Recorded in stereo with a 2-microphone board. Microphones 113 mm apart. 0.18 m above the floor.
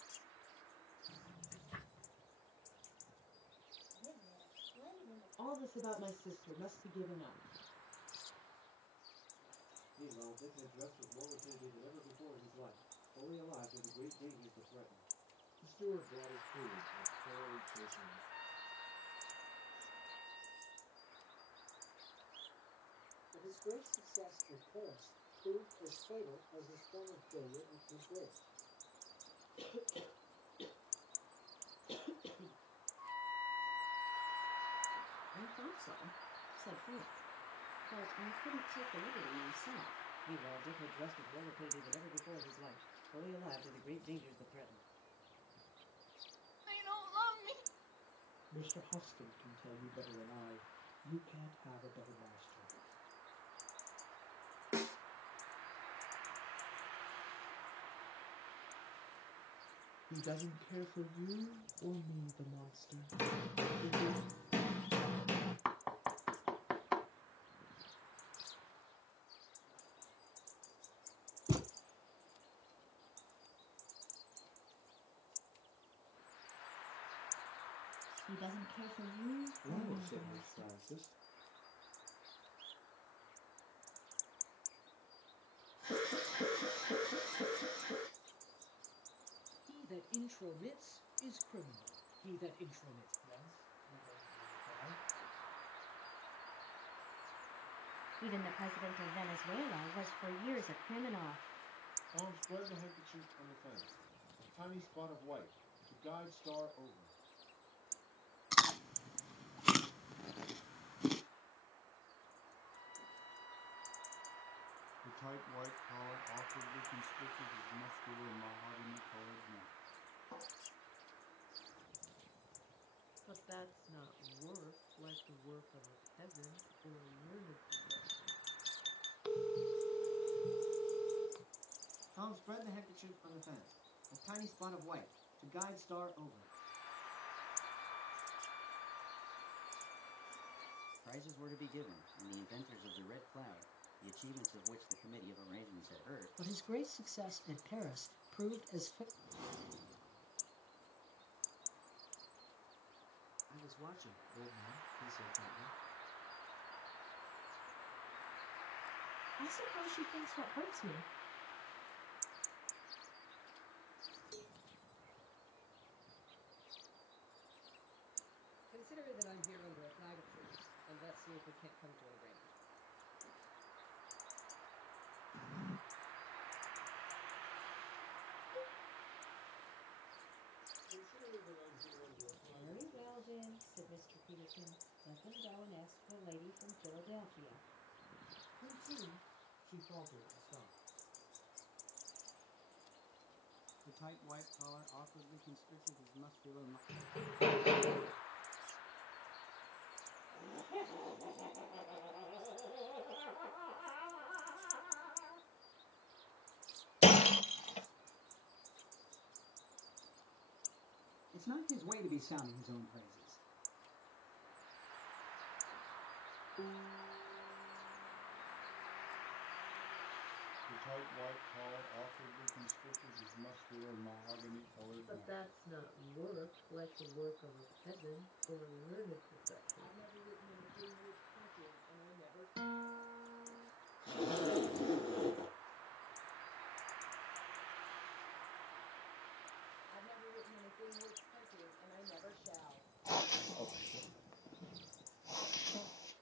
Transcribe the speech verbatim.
All this about my sister must be given up. Meanwhile, Dick had dressed with more rapidity than ever before in his life, fully alive to the great dangers that threatened. The steward brought his food with fairy chasteness. But his great success with Paris proved as fatal as his former failure at Madrid. I thought so, said Philip. But you couldn't take the liberty yourself. Meanwhile, Dick had dressed with more rapidity than ever before in his life, fully alive to the great dangers that threatened. They don't love me! Mister Huston can tell you better than I. You can't have a better master. He doesn't care for you or me, the monster. He doesn't care for you or me, the monster. Francis. He that intromits is criminal. He that intromits. Yes, Madame, you reply. Even the president of Venezuela was for years a criminal. Tom spread the handkerchief on the fence, a tiny spot of white, to guide Star over. The tight white collar awkwardly constricted his muscular mahogany-colored neck. But that's not work like the work of a peasant or a learned profession. Tom spread the handkerchief on the fence, a tiny spot of white, to guide Star over. Prizes were to be given, and the inventors of the Red Cloud, the achievements of which the Committee of Arrangements had heard. But his great success at Paris proved as fa- I was watching, old man, he said gently. I suppose she thinks that hurts me. Consider that I'm here under a flag of truce, and let's see if we can't come to an agreement. Consider that I'm here under a flag. Very well, then, said Mister Peterkin. Let them go and ask the lady from Philadelphia. Too soon, she faltered and stopped. The tight white collar awkwardly constricted his muscular mu- It's not his way to be sounding his own praises. The tight white collar awkwardly constricted his muscular mahogany-colored neck. But that's not work like the work of a peasant or a learned profession. I've never written in a three-years passion, and I never... I've never written anything worth printing, and I never shall. Oh, shit.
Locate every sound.
1.1 s a drawer: 20° left (ahead or behind), 8.5 m
3.9 s a woman speaking: 20° left (ahead or behind), 5.5 m
5.4 s a woman speaking: 50° left (ahead or behind), 4.5 m
10.0 s a man speaking: 50° left (ahead or behind), 5 m
15.6 s a man speaking: 20° left (ahead or behind), 7.5 m
18.3 s a trumpet: 10° right (ahead or behind), 4 m
23.3 s a man speaking: 35° left (ahead or behind), 8.5 m
29.6 s a cough: 60° left (ahead or behind), 4 m
33.0 s a trumpet: 20° right (ahead or behind), 1.2 m
35.3 s a woman speaking: 10° left (ahead or behind), 2 m
40.3 s a man speaking: 10° right (ahead or behind), 3 m
46.7 s crying: 30° right (ahead or behind), 0.7 m
48.5 s a man speaking: 50° left (ahead or behind), 4 m
54.7 s a snare drum: 25° right (ahead or behind), 0.9 m
60.1 s a woman speaking: 40° left (ahead or behind), 2.5 m
63.1 s hammering: 15° left (ahead or behind), 1.6 m
65.7 s knocking: 5° left (ahead or behind), 1.2 m
71.5 s a thud: 35° right (ahead or behind), 0.8 m
78.3 s a woman speaking: 55° right (ahead or behind), 1.7 m
79.6 s a man speaking: 65° left (ahead or behind), 3.5 m
85.8 s an alarm: 45° left (ahead or behind), 5.5 m
89.7 s a man speaking: centre (ahead or behind), 3 m
93.2 s a man speaking: 25° left (ahead or behind), 8.5 m
98.2 s a woman speaking: 15° left (ahead or behind), 1.0 m
102.1 s a man speaking: 5° left (ahead or behind), 4.5 m
108.5 s chewing: centre (ahead or behind), 0.7 m
112.6 s a trumpet: 20° left (ahead or behind), 7.5 m
115.0 s a man speaking: 25° left (ahead or behind), 1.1 m
120.3 s a cupboard door: 40° left (ahead or behind), 1.4 m
123.3 s a woman speaking: 20° left (ahead or behind), 1.1 m
127.7 s tapping: 65° left (ahead or behind), 0.9 m
129.2 s a phone ringing: 10° right (ahead or behind), 0.8 m
132.2 s a man speaking: 25° right (ahead or behind), 2.0 m
136.5 s a violin: 30° left (ahead or behind), 5.5 m
141.1 s a man speaking: 25° left (ahead or behind), 1.1 m
146.4 s a man speaking: centre (ahead or behind), 1.3 m
149.1 s a whoosh: 30° right (ahead or behind), 1.8 m
153.5 s a man speaking: 30° right (ahead or behind), 1.4 m
159.4 s a woman speaking: 30° left (ahead or behind), 1.8 m
164.3 s a cowbell: 70° right (ahead or behind), 1.0 m
168.7 s a man speaking: 15° left (ahead or behind), 3.5 m
175.3 s a drawer: 25° left (ahead or behind), 0.7 m
178.5 s a cowbell: 40° right (ahead or behind), 3.5 m
180.9 s a man speaking: 70° left (ahead or behind), 3 m
182.5 s a woman speaking: 55° left (ahead or behind), 3.5 m
188.6 s a man speaking: 45° left (ahead or behind), 4 m
193.8 s a man speaking: 35° left (ahead or behind), 1.4 m
196.9 s hammering: 65° left (ahead or behind), 3 m
200.3 s laughter: 40° left (ahead or behind), 5.5 m
207.0 s breaking glass: 75° left (ahead or behind), 0.8 m
211.3 s a man speaking: 40° right (ahead or behind), 1.4 m
216.6 s a piano: 50° left (ahead or behind), 1.9 m
220.7 s a man speaking: 10° left (ahead or behind), 3.5 m
225.1 s a woman speaking: 20° left (ahead or behind), 7.5 m
229.8 s a woman speaking: 55° left (ahead or behind), 2.5 m
232.6 s a guitar: 50° right (ahead or behind), 0.5 m
234.1 s a zipper: 50° left (ahead or behind), 2.5 m
239.9 s a woman speaking: 50° left (ahead or behind), 6.5 m
243.1 s breathing: 30° left (ahead or behind), 1.0 m